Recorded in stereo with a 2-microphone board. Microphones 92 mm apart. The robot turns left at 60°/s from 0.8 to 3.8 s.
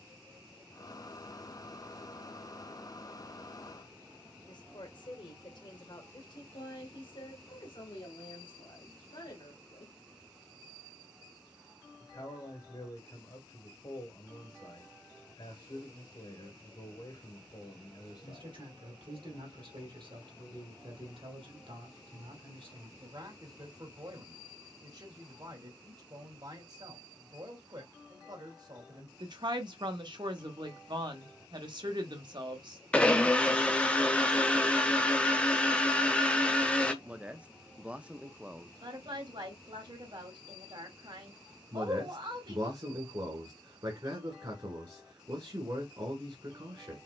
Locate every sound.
4.5 s a woman speaking: 55° left (ahead or behind), 1.6 m
6.5 s a woman speaking: 60° left (ahead or behind), 2 m
12.0 s a man speaking: 50° left (ahead or behind), 2.5 m
18.2 s a man speaking: 70° right (ahead or behind), 2.5 m
23.0 s a man speaking: 50° right (ahead or behind), 2 m
29.2 s a woman speaking: 55° right (ahead or behind), 1.1 m
32.9 s a blender: 10° left (ahead or behind), 0.7 m
37.0 s a man speaking: 15° right (ahead or behind), 0.6 m
38.8 s a woman speaking: 55° right (ahead or behind), 2 m
41.7 s a man speaking: 45° right (ahead or behind), 1.8 m